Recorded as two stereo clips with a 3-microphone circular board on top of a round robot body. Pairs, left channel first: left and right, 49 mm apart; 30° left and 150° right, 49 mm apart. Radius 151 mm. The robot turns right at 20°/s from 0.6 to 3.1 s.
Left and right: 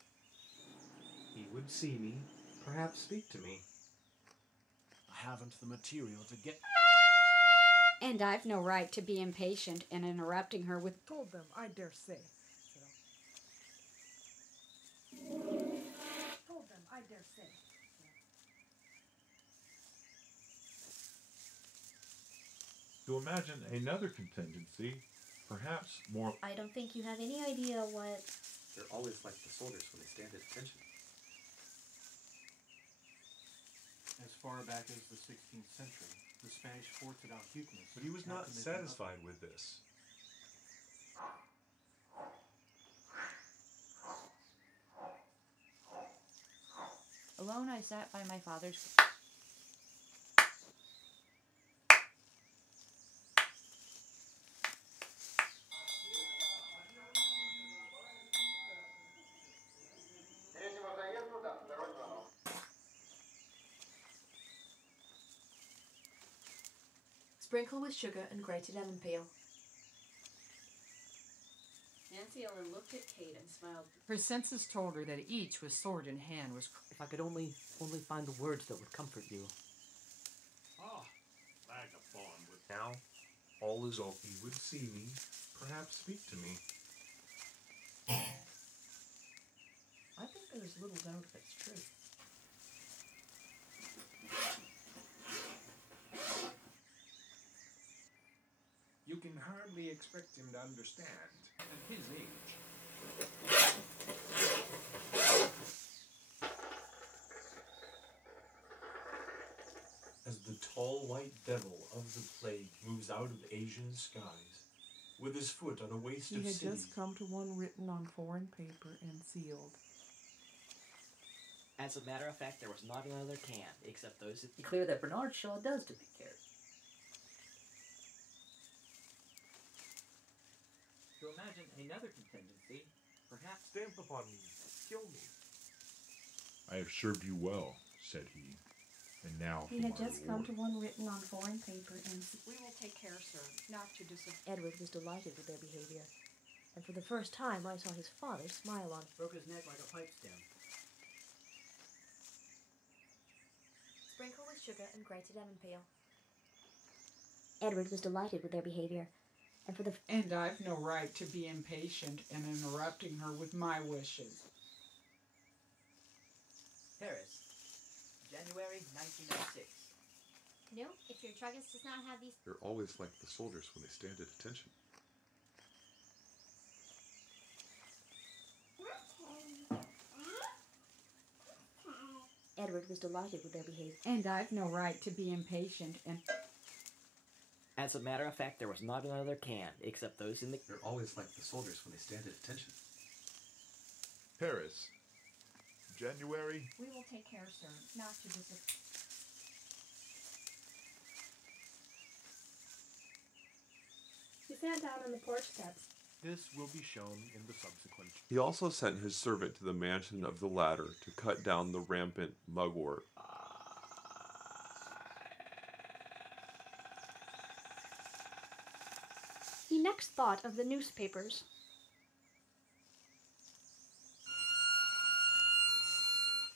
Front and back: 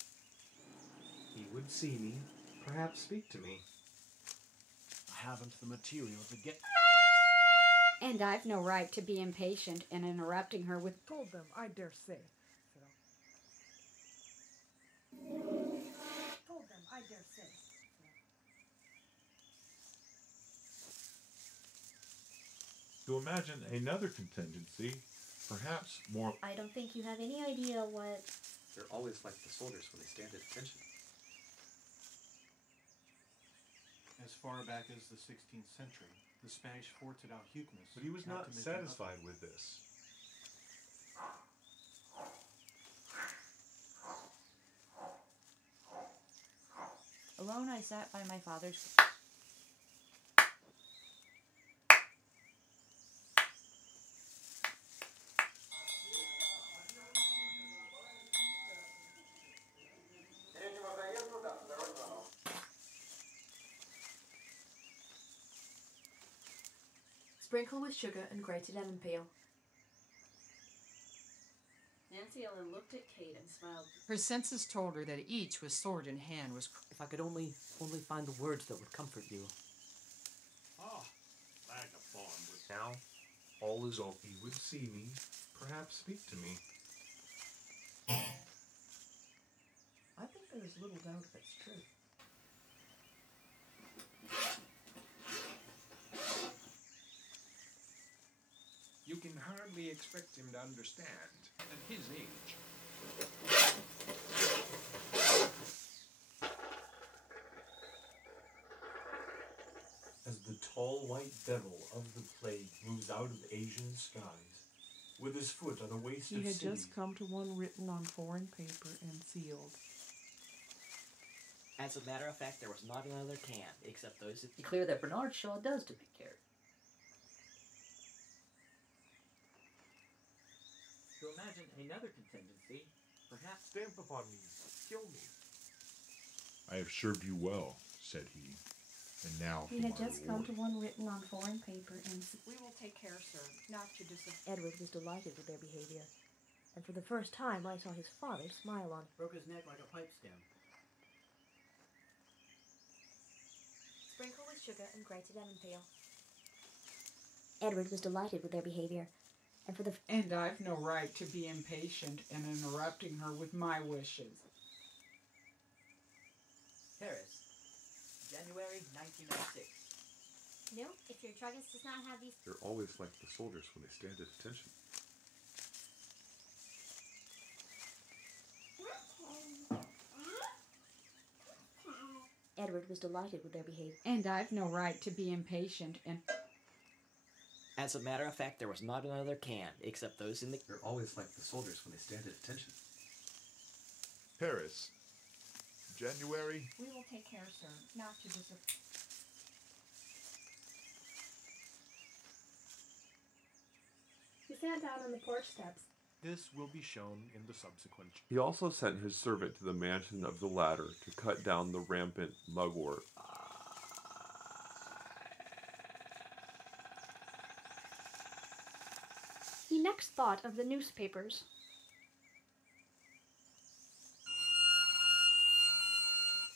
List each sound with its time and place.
1.4 s a man speaking: 10° left, 1.1 m; by 3.7 s 45° left, 1.1 m
5.1 s a man speaking: 15° right, 0.8 m
6.6 s a trumpet: 20° left, 1.5 m
8.0 s a woman speaking: 165° left, 0.7 m
11.1 s a woman speaking: 10° right, 0.7 m
15.1 s a toilet flushing: 145° right, 0.6 m
16.5 s a woman speaking: 100° right, 1.4 m
23.1 s a man speaking: 45° right, 0.7 m
26.4 s a woman speaking: straight behind, 1.1 m
28.8 s a man speaking: 80° right, 1.2 m
34.2 s a man speaking: 45° right, 1.5 m
38.0 s a man speaking: 170° right, 1.0 m
41.1 s a whoosh: 110° right, 0.7 m
47.4 s a woman speaking: 130° right, 0.8 m
49.0 s a clap: 30° left, 0.7 m
55.7 s a bell: 145° right, 0.6 m
62.5 s crushing: 85° right, 0.5 m
67.4 s a woman speaking: 10° right, 1.1 m
72.1 s a woman speaking: 10° left, 1.8 m
74.1 s a woman speaking: 75° right, 0.7 m
76.9 s a man speaking: 115° left, 0.7 m
80.8 s a man speaking: 20° right, 1.4 m
82.7 s a man speaking: 150° left, 0.9 m
84.2 s a man speaking: 95° right, 1.7 m
88.1 s a clunk: 30° right, 1.0 m
90.2 s a woman speaking: 155° right, 1.2 m
92.2 s a zipper: 35° right, 0.8 m
99.1 s a man speaking: 75° right, 1.0 m
101.6 s a zipper: 80° left, 0.9 m
106.4 s a dropped coin: 15° left, 0.6 m
110.2 s a man speaking: 10° left, 1.9 m
116.3 s a woman speaking: 80° right, 0.7 m
121.8 s a man speaking: 25° right, 1.3 m
124.6 s a man speaking: 95° right, 1.1 m
131.2 s a man speaking: 15° left, 1.2 m
133.7 s a man speaking: 60° left, 0.7 m
136.7 s a man speaking: 45° right, 0.6 m
139.7 s a woman speaking: 30° right, 1.5 m
142.5 s a woman speaking: 25° left, 1.2 m
144.5 s a woman speaking: 5° right, 0.7 m
149.2 s a man speaking: 55° left, 1.8 m
154.1 s a woman speaking: 60° left, 1.1 m
157.6 s a woman speaking: 130° left, 0.7 m
160.1 s a woman speaking: 20° right, 1.5 m
167.0 s a man speaking: 15° right, 1.3 m
169.3 s crushing: 160° right, 0.6 m
170.7 s a woman speaking: 20° right, 1.0 m
172.5 s a man speaking: 170° right, 0.6 m
178.8 s a child speaking: 35° left, 0.6 m
182.6 s a woman speaking: 110° right, 1.0 m
184.1 s a woman speaking: 85° right, 0.6 m
186.3 s a cowbell: 115° right, 0.8 m
187.8 s a man speaking: 120° left, 0.5 m
190.7 s a man speaking: 25° left, 1.9 m
194.4 s a man speaking: 40° right, 0.6 m
196.8 s a woman speaking: 90° right, 1.6 m
198.7 s scissors: 20° right, 1.3 m
204.5 s a woman speaking: 40° left, 1.1 m
206.2 s a man speaking: 90° right, 0.8 m
208.3 s a man speaking: 175° right, 0.5 m
213.2 s a rattle: 25° left, 1.3 m
219.7 s a woman speaking: 155° left, 0.6 m
224.3 s a violin: 90° right, 1.5 m